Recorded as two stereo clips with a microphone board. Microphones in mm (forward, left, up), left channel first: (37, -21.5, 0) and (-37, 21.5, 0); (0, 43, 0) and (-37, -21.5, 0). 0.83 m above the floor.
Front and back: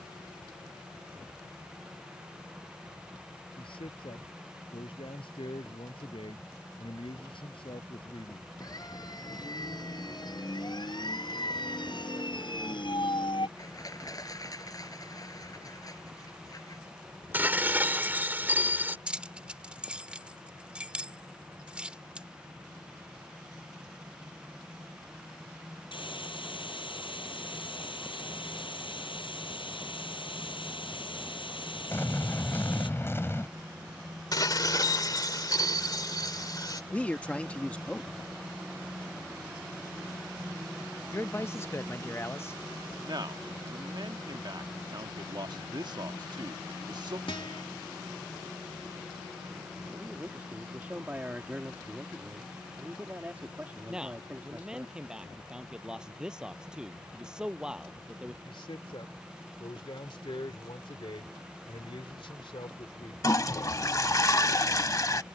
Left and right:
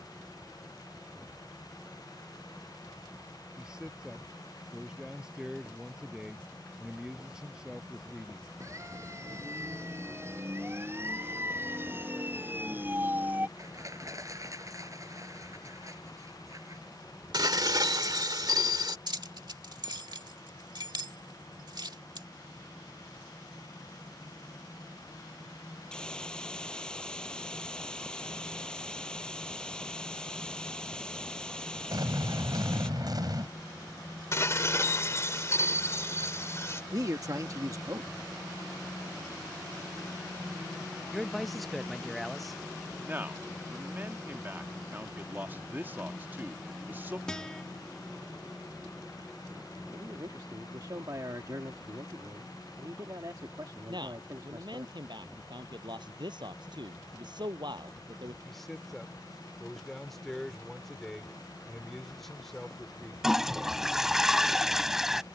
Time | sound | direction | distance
3.6 | a man speaking | 40° right | ?
8.6 | a siren | 70° right | ?
13.6 | crushing | 75° right | ?
17.3 | dishes clattering | 145° right | ?
19.1 | keys jangling | 130° right | ?
25.9 | a hiss | 20° right | ?
31.9 | an explosion | 90° right | ?
34.3 | dishes clattering | 10° left | ?
36.9 | a man speaking | 100° right | ?
41.1 | a man speaking | 25° right | ?
43.0 | a man speaking | straight behind | ?
47.3 | a guitar | 20° right | ?
49.9 | a man speaking | 140° right | ?
53.9 | a man speaking | 130° right | ?
58.4 | a man speaking | 25° right | ?
63.2 | a toilet flushing | 35° right | ?